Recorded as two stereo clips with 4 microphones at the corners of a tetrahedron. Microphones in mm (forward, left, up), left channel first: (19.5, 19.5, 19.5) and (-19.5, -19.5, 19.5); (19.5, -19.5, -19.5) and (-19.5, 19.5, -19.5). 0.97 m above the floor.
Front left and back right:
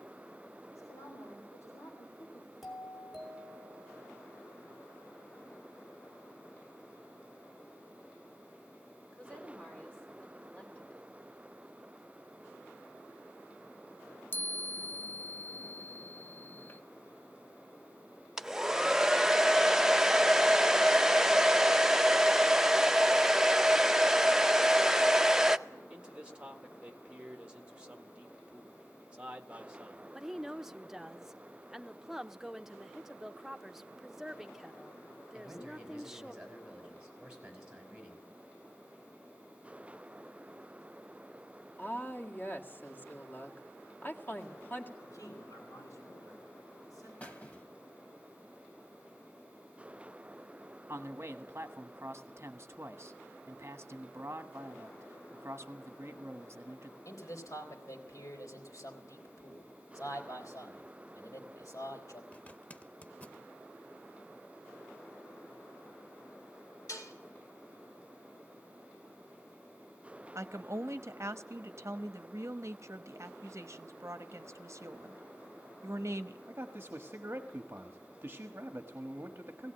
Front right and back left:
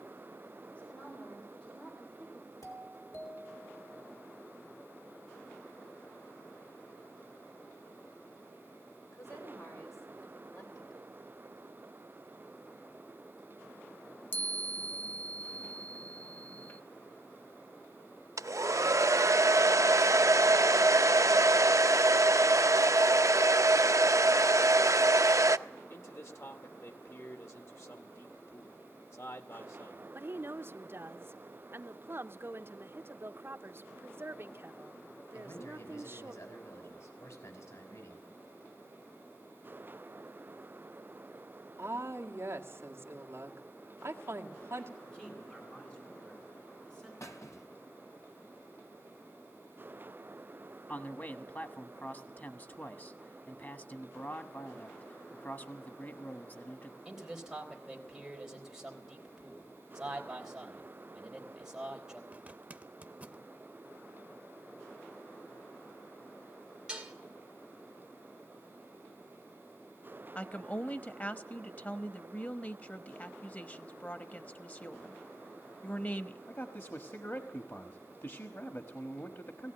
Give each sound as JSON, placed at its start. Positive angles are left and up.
{"t": 0.7, "sound": "a woman speaking", "azimuth_deg": 25, "distance_m": 3.5}
{"t": 2.6, "sound": "a doorbell", "azimuth_deg": -45, "distance_m": 3.5}
{"t": 9.1, "sound": "a woman speaking", "azimuth_deg": -25, "distance_m": 3.5}
{"t": 14.3, "sound": "a chime", "azimuth_deg": 0, "distance_m": 0.6}
{"t": 18.4, "sound": "a hair dryer", "azimuth_deg": 145, "distance_m": 0.5}
{"t": 25.9, "sound": "a man speaking", "azimuth_deg": -70, "distance_m": 1.7}
{"t": 30.1, "sound": "a woman speaking", "azimuth_deg": 145, "distance_m": 0.8}
{"t": 35.3, "sound": "a man speaking", "azimuth_deg": -55, "distance_m": 5.5}
{"t": 41.8, "sound": "a woman speaking", "azimuth_deg": 95, "distance_m": 1.8}
{"t": 45.0, "sound": "a man speaking", "azimuth_deg": 25, "distance_m": 9.5}
{"t": 47.2, "sound": "a squeak", "azimuth_deg": -20, "distance_m": 2.5}
{"t": 50.9, "sound": "a man speaking", "azimuth_deg": -95, "distance_m": 1.3}
{"t": 57.0, "sound": "a man speaking", "azimuth_deg": 55, "distance_m": 4.0}
{"t": 62.3, "sound": "a zipper", "azimuth_deg": 90, "distance_m": 0.8}
{"t": 66.9, "sound": "dishes clattering", "azimuth_deg": 60, "distance_m": 2.0}
{"t": 70.3, "sound": "a woman speaking", "azimuth_deg": -105, "distance_m": 1.0}
{"t": 76.5, "sound": "a man speaking", "azimuth_deg": -90, "distance_m": 1.3}